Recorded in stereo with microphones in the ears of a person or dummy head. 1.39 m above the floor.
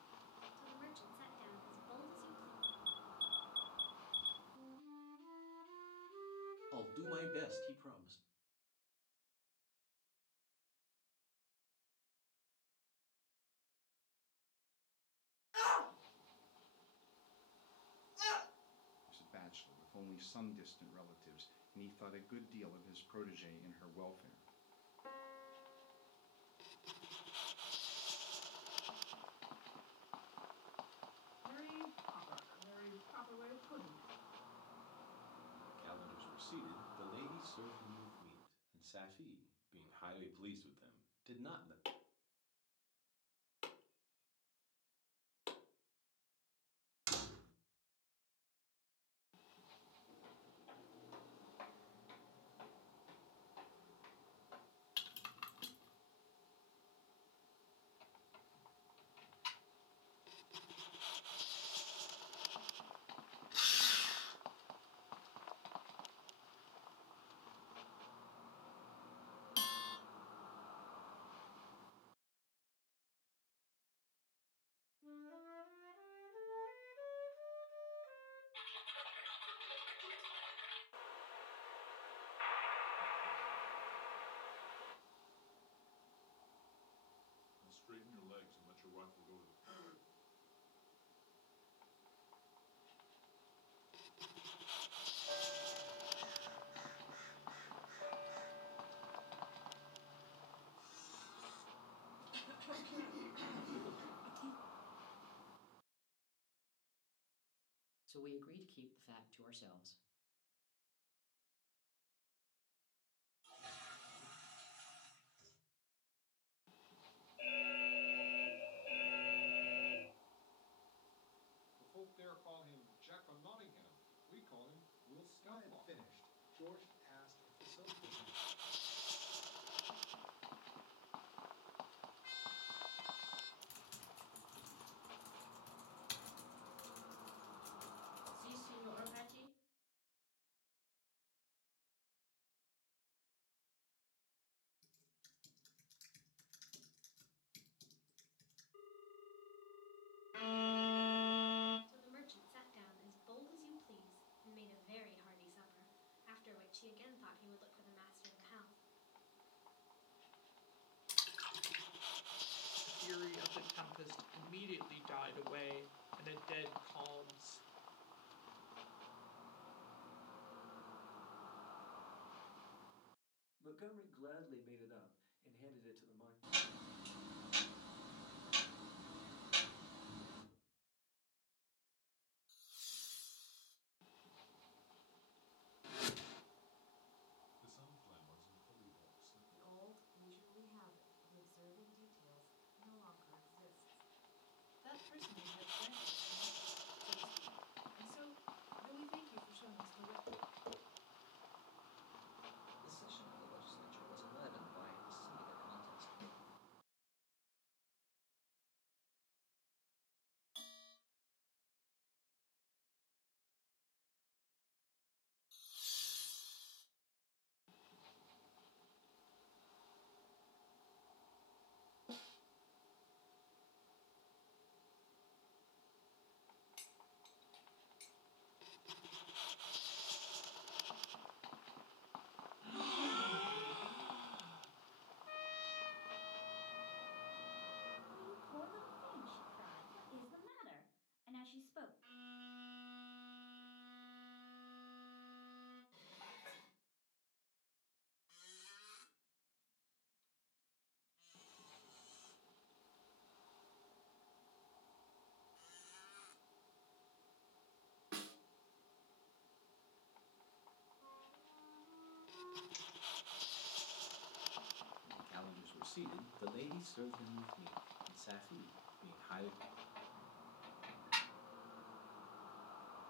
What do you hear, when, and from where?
0.6 s a woman speaking: 55° left (ahead or behind), 1.5 m
2.6 s an alarm: 55° right (ahead or behind), 2 m
4.5 s a flute: 25° right (ahead or behind), 0.8 m
6.7 s a woman speaking: 15° right (ahead or behind), 0.8 m
15.5 s a shout: 75° left (ahead or behind), 2.5 m
19.1 s a man speaking: 55° left (ahead or behind), 0.6 m
25.0 s a piano: 15° left (ahead or behind), 0.6 m
31.4 s a woman speaking: 85° left, 2.5 m
35.5 s a man speaking: 25° right (ahead or behind), 0.9 m
41.9 s chopping: 35° left (ahead or behind), 1.4 m
47.1 s a door slam: 65° right (ahead or behind), 0.6 m
50.1 s footsteps: 25° left (ahead or behind), 1.8 m; by 54.7 s 70° left (ahead or behind), 4.5 m
55.0 s a rattle: 20° left (ahead or behind), 0.7 m
58.0 s a squeak: 35° left (ahead or behind), 1.6 m
63.5 s a drill: 55° left (ahead or behind), 2.5 m
69.6 s a bell: 25° left (ahead or behind), 1.1 m
75.0 s a flute: 10° right (ahead or behind), 1.5 m
78.5 s typing on a keyboard: 25° left (ahead or behind), 1.7 m
80.9 s an explosion: 60° left (ahead or behind), 1.3 m
87.6 s a man speaking: 75° left (ahead or behind), 3.5 m
89.6 s a gasp: 65° left (ahead or behind), 2.5 m
95.3 s a bell: 30° right (ahead or behind), 1.6 m
100.8 s a squeak: 65° left (ahead or behind), 3.5 m
102.2 s throat clearing: 20° right (ahead or behind), 0.9 m
103.5 s a drawer: 35° left (ahead or behind), 0.6 m
108.1 s a man speaking: 70° left (ahead or behind), 1.3 m
113.4 s a toilet flushing: 50° right (ahead or behind), 1.9 m
117.4 s an alarm: 40° left (ahead or behind), 1.5 m
121.8 s a man speaking: 40° left (ahead or behind), 1.2 m
125.4 s a man speaking: 60° left (ahead or behind), 3.5 m
132.2 s a trumpet: 75° left (ahead or behind), 1.1 m
133.6 s typing on a keyboard: 60° left (ahead or behind), 2.5 m
138.3 s a man speaking: 70° right (ahead or behind), 2.0 m
144.8 s typing on a keyboard: 45° left (ahead or behind), 2.5 m
148.7 s a ringtone: 40° left (ahead or behind), 1.5 m
150.3 s a violin: 55° left (ahead or behind), 1.2 m
151.9 s a woman speaking: 50° left (ahead or behind), 4 m
158.2 s a dropped coin: 45° left (ahead or behind), 1.2 m
161.1 s a splash: 45° left (ahead or behind), 1.2 m
162.8 s a woman speaking: 60° left (ahead or behind), 1.2 m
173.6 s a man speaking: 60° left (ahead or behind), 2.5 m
176.4 s ticking: 25° right (ahead or behind), 1.2 m
182.5 s laughter: 70° left (ahead or behind), 1.3 m
185.8 s a whoosh: 65° left (ahead or behind), 1.0 m
187.6 s a man speaking: 70° left (ahead or behind), 1.9 m
189.5 s a woman speaking: 65° right (ahead or behind), 2 m
194.8 s a woman speaking: 75° left (ahead or behind), 1.9 m
200.3 s tapping: 60° right (ahead or behind), 1.8 m
202.8 s a man speaking: 50° left (ahead or behind), 3 m
206.2 s a snare drum: 55° left (ahead or behind), 2.5 m
210.6 s a bell: 30° left (ahead or behind), 1.9 m
215.5 s laughter: 80° left, 3 m
222.1 s a snare drum: 20° right (ahead or behind), 0.5 m
226.8 s cutlery clinking: 30° left (ahead or behind), 0.6 m
232.6 s a gasp: 25° right (ahead or behind), 2.5 m
235.3 s a trumpet: 60° left (ahead or behind), 0.9 m
238.1 s a woman speaking: 30° left (ahead or behind), 1.3 m
242.0 s a violin: 70° right (ahead or behind), 1.5 m
245.9 s dishes clattering: 15° left (ahead or behind), 0.9 m
248.3 s a squeak: 50° left (ahead or behind), 3 m
255.6 s a squeak: 45° left (ahead or behind), 0.6 m
258.1 s a snare drum: 55° right (ahead or behind), 0.6 m
261.0 s a flute: 80° right, 1.1 m
262.7 s a dropped coin: 65° left (ahead or behind), 3 m
265.0 s a man speaking: 65° left (ahead or behind), 1.0 m
269.6 s a squeak: 5° right (ahead or behind), 1.4 m